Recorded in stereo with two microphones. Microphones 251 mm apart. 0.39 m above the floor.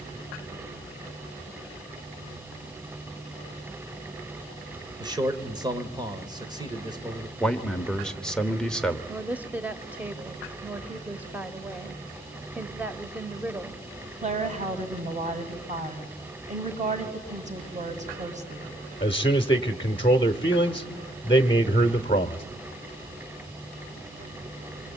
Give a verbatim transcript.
A short and solemn pause succeeded this vote of white members, seventy-seven. Nor listed at the table, nor heedless by the way. Hint that within the riddle, Clara held it in the light of the fire, and regarded the printed words closely. As soon as they could control their feelings, they made her the promise.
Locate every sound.
5.0 s a man speaking: 15° right (ahead or behind), 1.8 m
7.4 s a man speaking: 5° left (ahead or behind), 1.3 m
9.1 s a woman speaking: 5° right (ahead or behind), 1.2 m
14.2 s a woman speaking: 30° right (ahead or behind), 3 m
19.0 s a man speaking: 20° left (ahead or behind), 1.2 m